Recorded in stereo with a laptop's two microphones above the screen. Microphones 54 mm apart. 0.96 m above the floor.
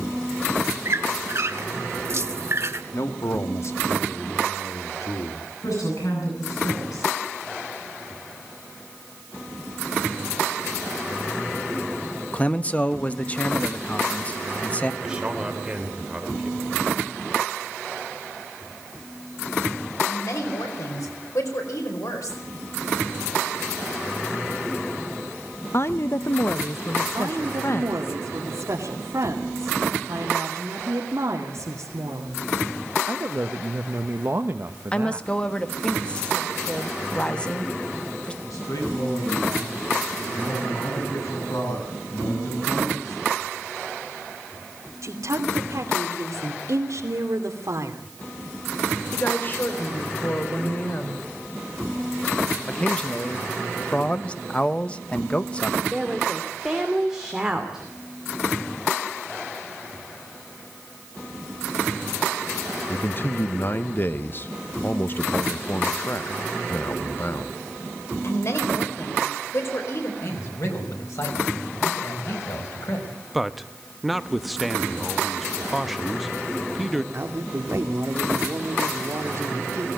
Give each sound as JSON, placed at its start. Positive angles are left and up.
{"t": 0.8, "sound": "a squeak", "side_deg": -55, "distance_m": 1.0}
{"t": 2.9, "sound": "a man speaking", "side_deg": 60, "distance_m": 2.0}
{"t": 5.6, "sound": "a woman speaking", "side_deg": 85, "distance_m": 10.0}
{"t": 12.3, "sound": "a man speaking", "side_deg": 25, "distance_m": 1.0}
{"t": 15.0, "sound": "a man speaking", "side_deg": -10, "distance_m": 4.0}
{"t": 20.1, "sound": "a woman speaking", "side_deg": 70, "distance_m": 4.5}
{"t": 25.7, "sound": "a woman speaking", "side_deg": 50, "distance_m": 0.5}
{"t": 27.1, "sound": "a woman speaking", "side_deg": -70, "distance_m": 2.5}
{"t": 33.1, "sound": "a man speaking", "side_deg": -45, "distance_m": 1.1}
{"t": 34.9, "sound": "a woman speaking", "side_deg": 20, "distance_m": 1.6}
{"t": 38.4, "sound": "a man speaking", "side_deg": 85, "distance_m": 10.0}
{"t": 45.0, "sound": "a woman speaking", "side_deg": -65, "distance_m": 3.0}
{"t": 49.1, "sound": "a woman speaking", "side_deg": 35, "distance_m": 3.5}
{"t": 52.7, "sound": "a man speaking", "side_deg": 20, "distance_m": 1.1}
{"t": 55.9, "sound": "a woman speaking", "side_deg": -10, "distance_m": 3.0}
{"t": 62.9, "sound": "a man speaking", "side_deg": 40, "distance_m": 0.9}
{"t": 68.2, "sound": "a woman speaking", "side_deg": 55, "distance_m": 4.5}
{"t": 70.2, "sound": "a man speaking", "side_deg": 65, "distance_m": 4.5}
{"t": 73.3, "sound": "a man speaking", "side_deg": 0, "distance_m": 1.0}
{"t": 77.1, "sound": "a man speaking", "side_deg": -50, "distance_m": 2.0}